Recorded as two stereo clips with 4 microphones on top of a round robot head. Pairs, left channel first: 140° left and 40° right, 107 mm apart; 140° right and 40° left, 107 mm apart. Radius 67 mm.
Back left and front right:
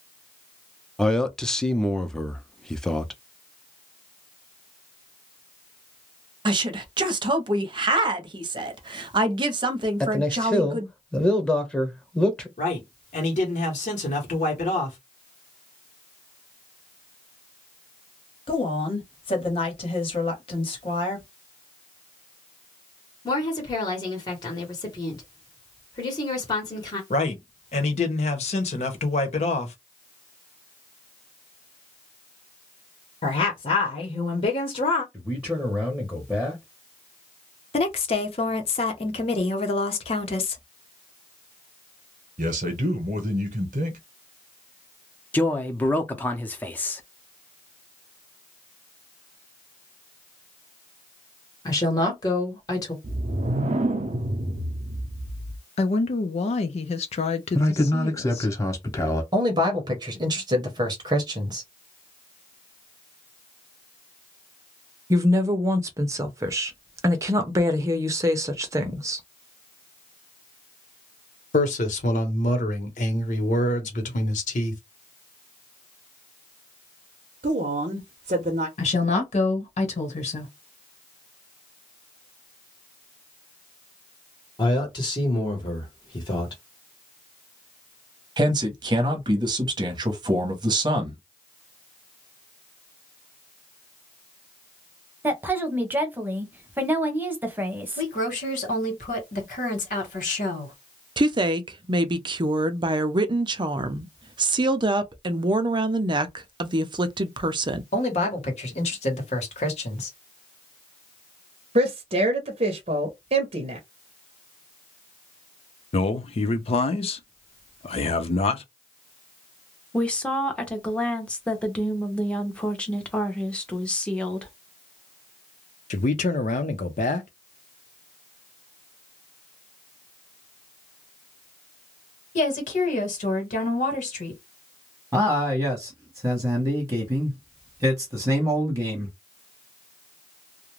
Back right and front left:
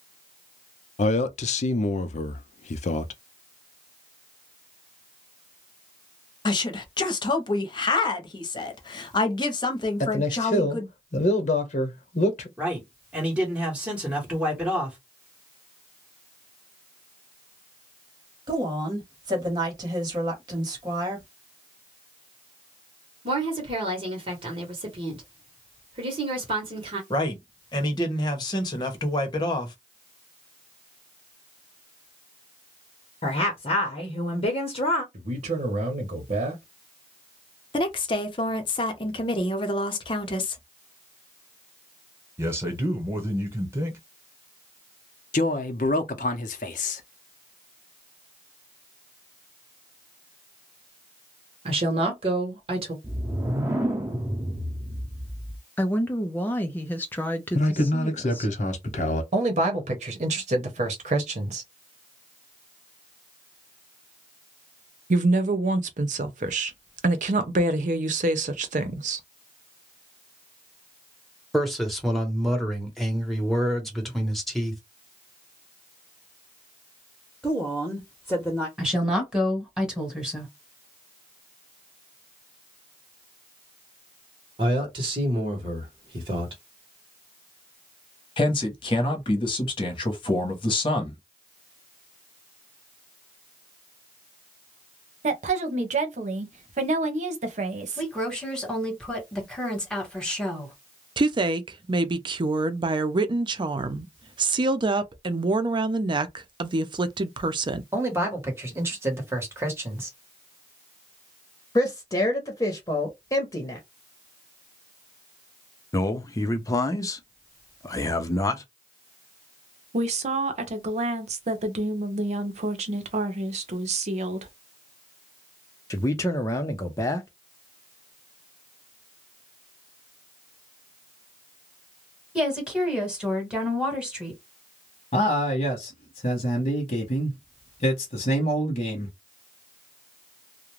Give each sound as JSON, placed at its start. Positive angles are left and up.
{"t": 1.0, "sound": "a man speaking", "azimuth_deg": -135, "distance_m": 0.5}
{"t": 6.5, "sound": "a woman speaking", "azimuth_deg": -90, "distance_m": 0.7}
{"t": 10.0, "sound": "a man speaking", "azimuth_deg": -140, "distance_m": 1.0}
{"t": 12.6, "sound": "a man speaking", "azimuth_deg": 120, "distance_m": 1.1}
{"t": 18.5, "sound": "a woman speaking", "azimuth_deg": 95, "distance_m": 1.2}
{"t": 23.2, "sound": "a woman speaking", "azimuth_deg": 80, "distance_m": 1.1}
{"t": 27.1, "sound": "a man speaking", "azimuth_deg": 165, "distance_m": 0.9}
{"t": 33.2, "sound": "a woman speaking", "azimuth_deg": 180, "distance_m": 0.8}
{"t": 35.1, "sound": "a man speaking", "azimuth_deg": 55, "distance_m": 1.0}
{"t": 37.7, "sound": "a woman speaking", "azimuth_deg": 175, "distance_m": 0.7}
{"t": 42.4, "sound": "a man speaking", "azimuth_deg": -30, "distance_m": 1.0}
{"t": 45.3, "sound": "a man speaking", "azimuth_deg": -145, "distance_m": 0.6}
{"t": 51.6, "sound": "a woman speaking", "azimuth_deg": 80, "distance_m": 1.2}
{"t": 53.0, "sound": "a whoosh", "azimuth_deg": -30, "distance_m": 0.6}
{"t": 55.8, "sound": "a woman speaking", "azimuth_deg": 150, "distance_m": 0.5}
{"t": 57.5, "sound": "a man speaking", "azimuth_deg": -160, "distance_m": 0.9}
{"t": 59.3, "sound": "a man speaking", "azimuth_deg": 15, "distance_m": 0.8}
{"t": 65.1, "sound": "a woman speaking", "azimuth_deg": 25, "distance_m": 0.6}
{"t": 71.5, "sound": "a man speaking", "azimuth_deg": 130, "distance_m": 1.1}
{"t": 77.4, "sound": "a woman speaking", "azimuth_deg": -50, "distance_m": 0.8}
{"t": 78.8, "sound": "a woman speaking", "azimuth_deg": 125, "distance_m": 1.4}
{"t": 84.6, "sound": "a man speaking", "azimuth_deg": 85, "distance_m": 1.2}
{"t": 88.4, "sound": "a man speaking", "azimuth_deg": -90, "distance_m": 0.8}
{"t": 95.2, "sound": "a woman speaking", "azimuth_deg": 30, "distance_m": 0.9}
{"t": 98.0, "sound": "a woman speaking", "azimuth_deg": 135, "distance_m": 1.3}
{"t": 101.2, "sound": "a woman speaking", "azimuth_deg": 0, "distance_m": 0.5}
{"t": 107.9, "sound": "a man speaking", "azimuth_deg": 110, "distance_m": 1.2}
{"t": 111.8, "sound": "a woman speaking", "azimuth_deg": -75, "distance_m": 0.7}
{"t": 115.9, "sound": "a man speaking", "azimuth_deg": 160, "distance_m": 0.7}
{"t": 119.9, "sound": "a woman speaking", "azimuth_deg": 60, "distance_m": 0.8}
{"t": 125.9, "sound": "a man speaking", "azimuth_deg": 155, "distance_m": 0.6}
{"t": 132.3, "sound": "a woman speaking", "azimuth_deg": 125, "distance_m": 1.4}
{"t": 135.1, "sound": "a man speaking", "azimuth_deg": -110, "distance_m": 0.9}